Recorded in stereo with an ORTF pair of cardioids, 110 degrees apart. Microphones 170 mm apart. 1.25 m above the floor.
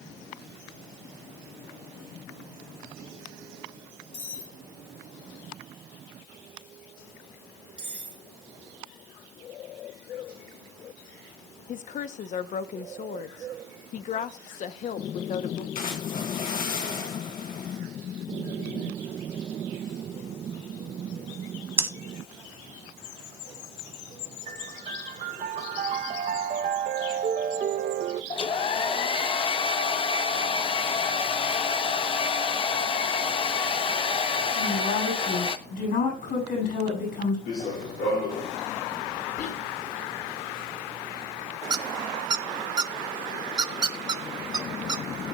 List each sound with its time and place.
4.1 s cutlery clinking: 40° left, 3 m
7.8 s cutlery clinking: 30° right, 1.6 m
11.7 s a woman speaking: 45° left, 1.0 m
15.8 s a splash: 60° left, 5 m
21.8 s breathing: 15° right, 1.2 m
24.5 s a piano: 45° right, 0.9 m
28.3 s a hair dryer: 35° left, 0.9 m
34.6 s a woman speaking: 55° left, 9 m
37.5 s running footsteps: 70° left, 5 m
39.4 s whispering: 60° left, 8.5 m
41.7 s a squeak: 25° right, 0.9 m